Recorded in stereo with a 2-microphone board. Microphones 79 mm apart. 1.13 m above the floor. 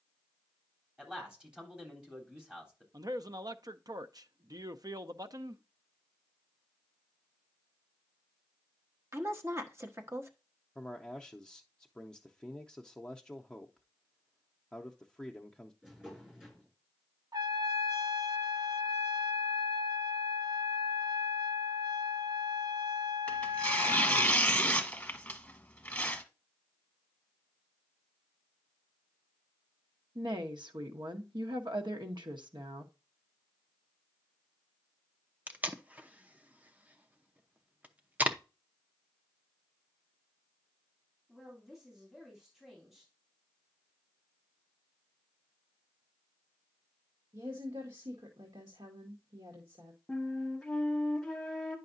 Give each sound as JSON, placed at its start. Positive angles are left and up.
{"t": 1.0, "sound": "a man speaking", "side_deg": -10, "distance_m": 3.0}
{"t": 2.9, "sound": "a man speaking", "side_deg": -50, "distance_m": 0.6}
{"t": 9.1, "sound": "a woman speaking", "side_deg": -35, "distance_m": 1.3}
{"t": 10.8, "sound": "a man speaking", "side_deg": 10, "distance_m": 0.6}
{"t": 15.8, "sound": "a drawer", "side_deg": -10, "distance_m": 6.0}
{"t": 17.3, "sound": "a trumpet", "side_deg": -55, "distance_m": 1.0}
{"t": 23.3, "sound": "tearing paper", "side_deg": 20, "distance_m": 1.3}
{"t": 30.1, "sound": "a woman speaking", "side_deg": -70, "distance_m": 1.0}
{"t": 35.5, "sound": "tape being pulled", "side_deg": -20, "distance_m": 0.8}
{"t": 41.3, "sound": "a woman speaking", "side_deg": -5, "distance_m": 3.0}
{"t": 47.3, "sound": "a woman speaking", "side_deg": -75, "distance_m": 1.7}
{"t": 50.1, "sound": "a flute", "side_deg": 10, "distance_m": 1.3}